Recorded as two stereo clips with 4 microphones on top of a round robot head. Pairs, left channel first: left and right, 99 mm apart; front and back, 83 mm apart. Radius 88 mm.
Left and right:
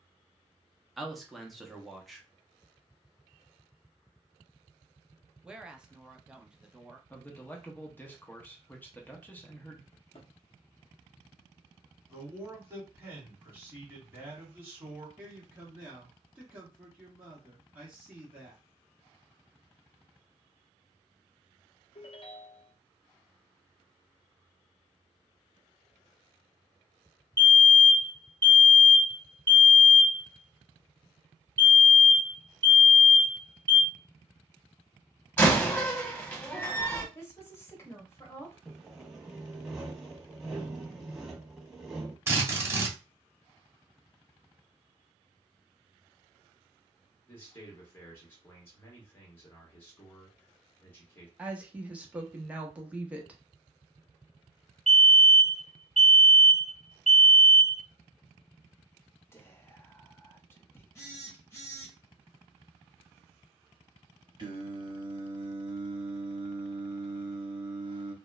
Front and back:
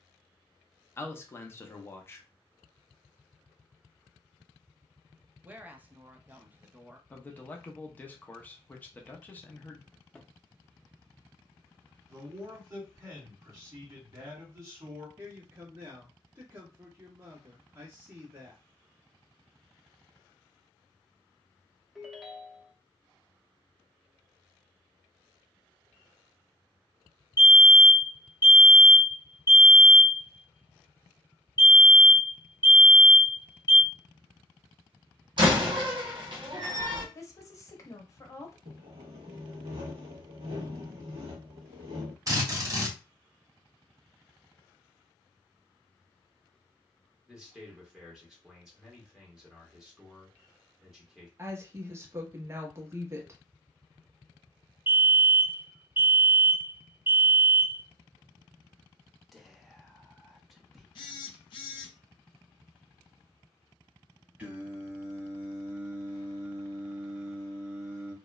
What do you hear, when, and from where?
1.0 s a man speaking: straight ahead, 0.7 m
5.4 s a woman speaking: 155° right, 0.6 m
7.1 s a man speaking: 45° left, 0.6 m
9.9 s a cupboard door: 75° left, 0.7 m
12.1 s a man speaking: 145° right, 1.5 m
15.2 s a man speaking: 150° right, 1.2 m
21.9 s a ringtone: 90° left, 0.7 m
27.4 s a fire alarm: 150° left, 1.8 m
35.4 s a door slam: 160° left, 1.4 m
37.1 s a woman speaking: 35° left, 0.9 m
38.6 s sawing: 175° right, 0.6 m
42.3 s a drill: 150° right, 1.2 m
47.3 s a man speaking: 100° left, 1.2 m
51.4 s a woman speaking: 155° right, 0.9 m
54.9 s a fire alarm: 165° left, 1.7 m
59.3 s whispering: 90° left, 0.7 m
61.0 s a phone buzzing: 20° left, 0.5 m
64.4 s singing: 115° right, 1.1 m